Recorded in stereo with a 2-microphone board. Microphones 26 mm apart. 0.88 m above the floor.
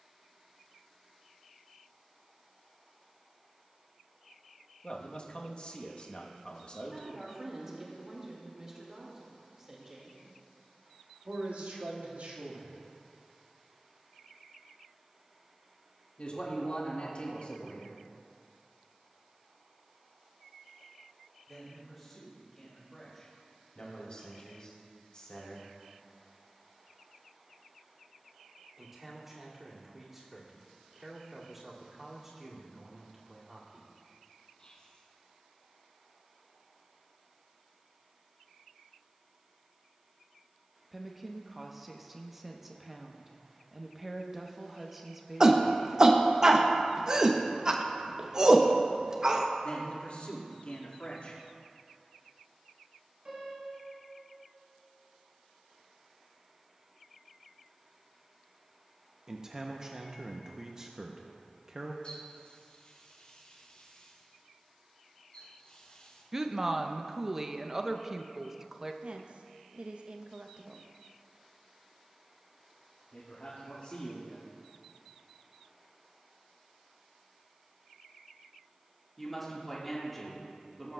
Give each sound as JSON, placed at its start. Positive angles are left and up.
{"t": 4.8, "sound": "a man speaking", "side_deg": 45, "distance_m": 1.0}
{"t": 6.9, "sound": "a woman speaking", "side_deg": -15, "distance_m": 1.6}
{"t": 11.2, "sound": "a man speaking", "side_deg": -70, "distance_m": 1.6}
{"t": 16.2, "sound": "a man speaking", "side_deg": 50, "distance_m": 1.6}
{"t": 21.5, "sound": "a man speaking", "side_deg": 5, "distance_m": 2.0}
{"t": 23.8, "sound": "a man speaking", "side_deg": 35, "distance_m": 2.0}
{"t": 28.8, "sound": "a man speaking", "side_deg": -10, "distance_m": 2.0}
{"t": 34.6, "sound": "whispering", "side_deg": 30, "distance_m": 3.0}
{"t": 40.9, "sound": "a woman speaking", "side_deg": -5, "distance_m": 0.7}
{"t": 45.4, "sound": "a shout", "side_deg": -20, "distance_m": 0.6}
{"t": 49.6, "sound": "a man speaking", "side_deg": 55, "distance_m": 1.8}
{"t": 53.2, "sound": "a piano", "side_deg": -35, "distance_m": 3.5}
{"t": 59.3, "sound": "a man speaking", "side_deg": -20, "distance_m": 0.6}
{"t": 62.0, "sound": "a running tap", "side_deg": 40, "distance_m": 3.5}
{"t": 66.3, "sound": "a woman speaking", "side_deg": -10, "distance_m": 0.5}
{"t": 69.0, "sound": "a woman speaking", "side_deg": -40, "distance_m": 0.7}
{"t": 73.1, "sound": "a man speaking", "side_deg": 55, "distance_m": 1.7}
{"t": 79.2, "sound": "a woman speaking", "side_deg": 5, "distance_m": 1.4}